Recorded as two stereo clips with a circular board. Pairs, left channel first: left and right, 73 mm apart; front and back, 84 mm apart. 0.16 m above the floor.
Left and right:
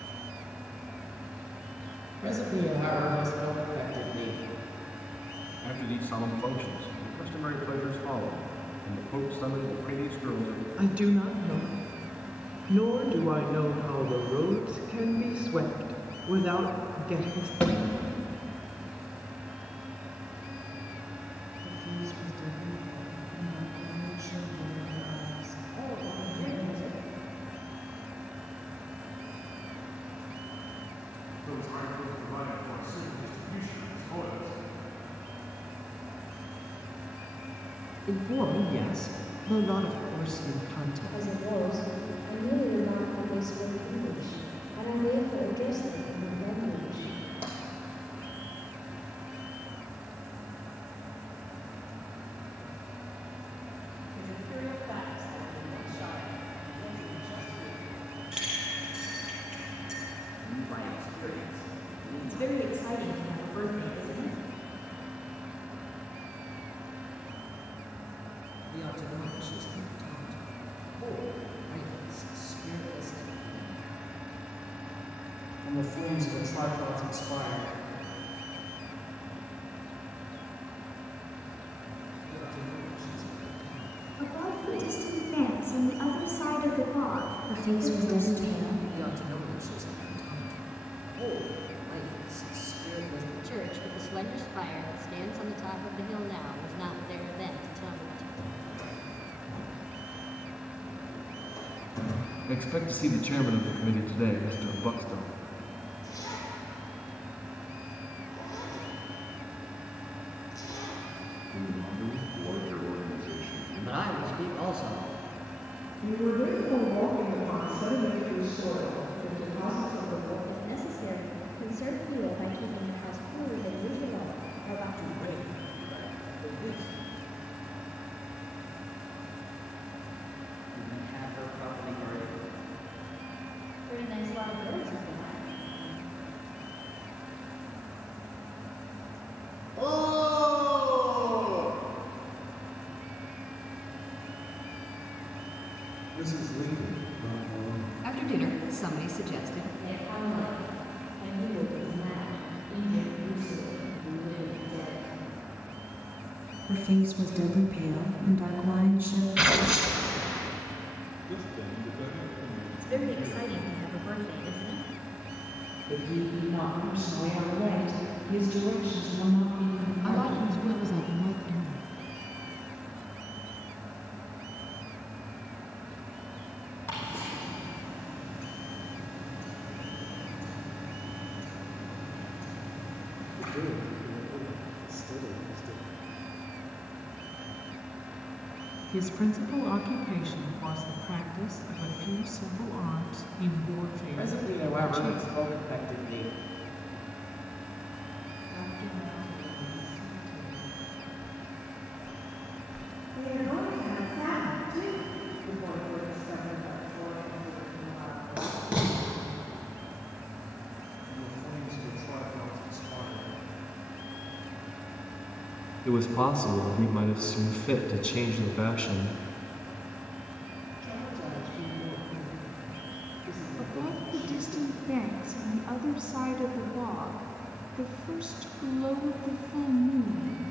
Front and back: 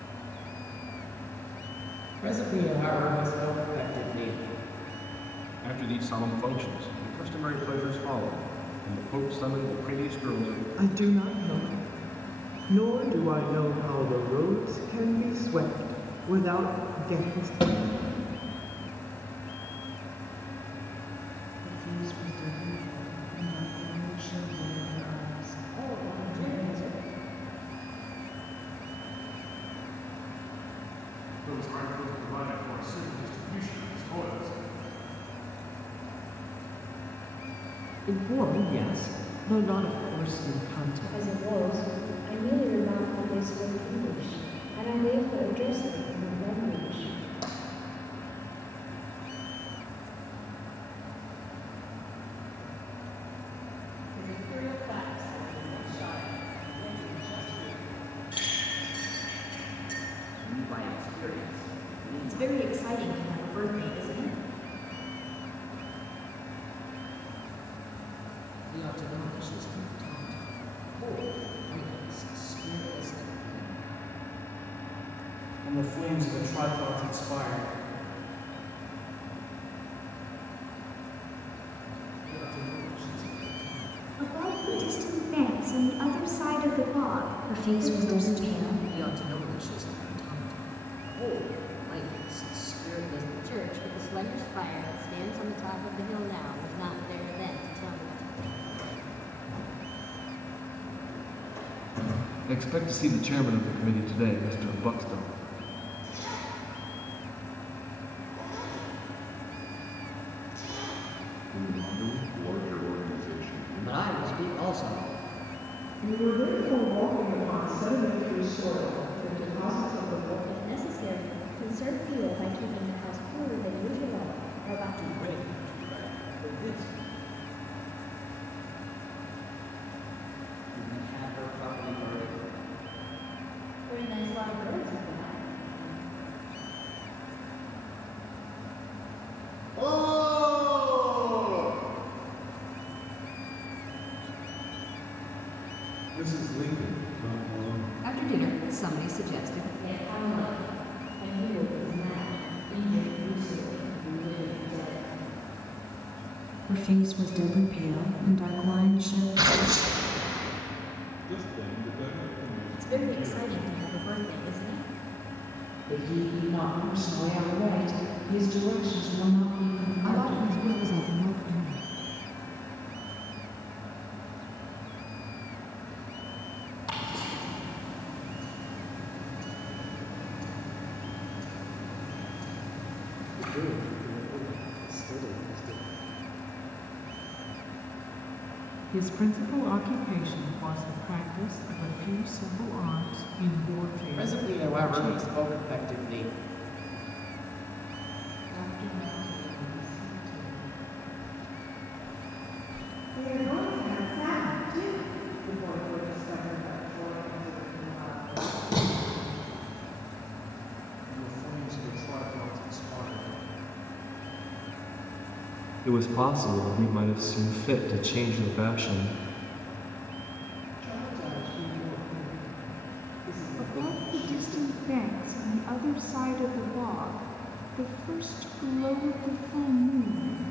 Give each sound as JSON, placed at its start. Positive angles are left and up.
{"t": 2.2, "sound": "a woman speaking", "azimuth_deg": -55, "distance_m": 3.0}
{"t": 5.6, "sound": "a man speaking", "azimuth_deg": 75, "distance_m": 1.3}
{"t": 10.8, "sound": "a woman speaking", "azimuth_deg": -150, "distance_m": 1.3}
{"t": 17.6, "sound": "a thud", "azimuth_deg": 15, "distance_m": 2.5}
{"t": 21.6, "sound": "a woman speaking", "azimuth_deg": -75, "distance_m": 1.6}
{"t": 25.7, "sound": "a woman speaking", "azimuth_deg": 35, "distance_m": 3.0}
{"t": 31.4, "sound": "a man speaking", "azimuth_deg": 30, "distance_m": 5.0}
{"t": 38.1, "sound": "a man speaking", "azimuth_deg": 25, "distance_m": 1.0}
{"t": 41.1, "sound": "a woman speaking", "azimuth_deg": 70, "distance_m": 3.5}
{"t": 47.4, "sound": "tapping", "azimuth_deg": -30, "distance_m": 2.0}
{"t": 54.2, "sound": "a man speaking", "azimuth_deg": -15, "distance_m": 5.0}
{"t": 58.3, "sound": "a clink", "azimuth_deg": -10, "distance_m": 3.0}
{"t": 60.4, "sound": "a man speaking", "azimuth_deg": 55, "distance_m": 1.4}
{"t": 62.2, "sound": "a woman speaking", "azimuth_deg": 105, "distance_m": 1.8}
{"t": 68.7, "sound": "a man speaking", "azimuth_deg": 5, "distance_m": 2.5}
{"t": 75.7, "sound": "a man speaking", "azimuth_deg": 60, "distance_m": 3.5}
{"t": 82.2, "sound": "a man speaking", "azimuth_deg": 80, "distance_m": 4.0}
{"t": 84.2, "sound": "a woman speaking", "azimuth_deg": 115, "distance_m": 1.7}
{"t": 87.5, "sound": "a woman speaking", "azimuth_deg": -90, "distance_m": 2.0}
{"t": 88.9, "sound": "a man speaking", "azimuth_deg": -100, "distance_m": 1.8}
{"t": 93.3, "sound": "a woman speaking", "azimuth_deg": 0, "distance_m": 1.1}
{"t": 98.4, "sound": "a drawer", "azimuth_deg": 55, "distance_m": 2.0}
{"t": 102.5, "sound": "a man speaking", "azimuth_deg": 55, "distance_m": 1.2}
{"t": 106.0, "sound": "a zipper", "azimuth_deg": 55, "distance_m": 2.5}
{"t": 111.5, "sound": "a man speaking", "azimuth_deg": -45, "distance_m": 1.7}
{"t": 113.8, "sound": "a man speaking", "azimuth_deg": -15, "distance_m": 2.0}
{"t": 116.0, "sound": "a woman speaking", "azimuth_deg": 30, "distance_m": 4.0}
{"t": 120.5, "sound": "a woman speaking", "azimuth_deg": 50, "distance_m": 2.5}
{"t": 125.0, "sound": "a man speaking", "azimuth_deg": 50, "distance_m": 2.5}
{"t": 130.7, "sound": "a man speaking", "azimuth_deg": -15, "distance_m": 3.0}
{"t": 133.9, "sound": "a woman speaking", "azimuth_deg": 0, "distance_m": 4.5}
{"t": 139.8, "sound": "a shout", "azimuth_deg": -55, "distance_m": 2.0}
{"t": 146.2, "sound": "a man speaking", "azimuth_deg": 70, "distance_m": 2.5}
{"t": 148.0, "sound": "a woman speaking", "azimuth_deg": 15, "distance_m": 1.4}
{"t": 149.8, "sound": "a woman speaking", "azimuth_deg": -25, "distance_m": 5.0}
{"t": 156.7, "sound": "a woman speaking", "azimuth_deg": -105, "distance_m": 1.4}
{"t": 159.4, "sound": "tearing paper", "azimuth_deg": -160, "distance_m": 1.3}
{"t": 161.3, "sound": "a man speaking", "azimuth_deg": 30, "distance_m": 2.5}
{"t": 162.7, "sound": "a woman speaking", "azimuth_deg": -20, "distance_m": 1.6}
{"t": 165.9, "sound": "a woman speaking", "azimuth_deg": -25, "distance_m": 2.5}
{"t": 170.0, "sound": "a woman speaking", "azimuth_deg": 170, "distance_m": 1.4}
{"t": 176.9, "sound": "ticking", "azimuth_deg": 25, "distance_m": 4.5}
{"t": 183.4, "sound": "a man speaking", "azimuth_deg": -110, "distance_m": 1.9}
{"t": 188.9, "sound": "a woman speaking", "azimuth_deg": 15, "distance_m": 1.1}
{"t": 194.2, "sound": "a woman speaking", "azimuth_deg": 85, "distance_m": 1.4}
{"t": 198.5, "sound": "a woman speaking", "azimuth_deg": -15, "distance_m": 3.5}
{"t": 201.2, "sound": "footsteps", "azimuth_deg": -135, "distance_m": 1.3}
{"t": 203.2, "sound": "a woman speaking", "azimuth_deg": -20, "distance_m": 4.5}
{"t": 208.4, "sound": "writing", "azimuth_deg": -20, "distance_m": 3.0}
{"t": 211.1, "sound": "a man speaking", "azimuth_deg": 25, "distance_m": 3.5}
{"t": 215.8, "sound": "a man speaking", "azimuth_deg": 40, "distance_m": 1.0}
{"t": 220.8, "sound": "a woman speaking", "azimuth_deg": -40, "distance_m": 3.0}
{"t": 223.6, "sound": "a woman speaking", "azimuth_deg": -140, "distance_m": 1.1}